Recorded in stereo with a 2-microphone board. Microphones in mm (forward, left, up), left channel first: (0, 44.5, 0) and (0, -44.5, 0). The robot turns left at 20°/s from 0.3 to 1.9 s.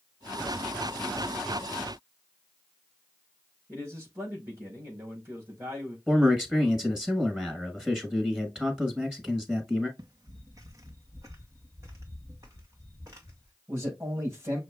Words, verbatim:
It is a splendid beginning, and no one feels the value of Former experience in a similar matter of official duty had taught those Mexicans that the Amer- Was it only fem-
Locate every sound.
3.7 s a man speaking: 30° right (ahead or behind), 4.5 m
6.1 s a man speaking: 10° right (ahead or behind), 1.1 m
10.0 s footsteps: 45° right (ahead or behind), 0.6 m; by 13.5 s 35° right (ahead or behind), 3 m
13.7 s a man speaking: 25° right (ahead or behind), 5 m